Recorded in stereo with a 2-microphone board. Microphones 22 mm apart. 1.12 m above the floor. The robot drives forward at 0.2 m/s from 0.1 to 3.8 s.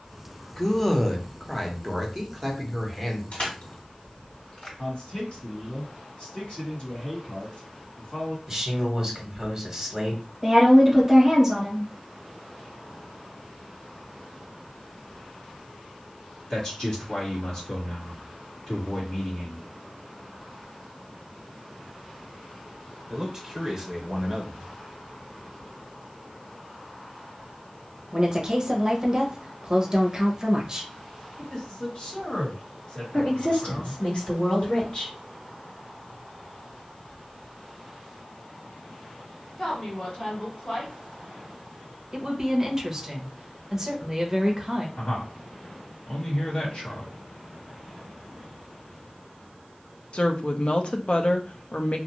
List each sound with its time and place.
0.6 s a man speaking: 10° left (ahead or behind), 0.6 m; by 3.2 s 5° left (ahead or behind), 1.1 m
3.3 s crushing: 50° left (ahead or behind), 1.9 m; by 4.7 s 45° left (ahead or behind), 2.0 m
4.8 s a man speaking: 45° left (ahead or behind), 2 m
8.5 s a man speaking: 15° right (ahead or behind), 1.3 m
10.4 s a woman speaking: 15° right (ahead or behind), 1.0 m
16.5 s a man speaking: 30° left (ahead or behind), 1.7 m
23.1 s a man speaking: 20° right (ahead or behind), 0.8 m
28.1 s a woman speaking: 25° right (ahead or behind), 0.8 m
31.4 s a man speaking: 45° left (ahead or behind), 2 m
33.1 s a woman speaking: 50° left (ahead or behind), 1.6 m
39.6 s a woman speaking: 40° left (ahead or behind), 1.9 m
42.1 s a woman speaking: 15° right (ahead or behind), 0.9 m
45.0 s a man speaking: 55° left (ahead or behind), 1.6 m
50.1 s a woman speaking: 50° left (ahead or behind), 0.5 m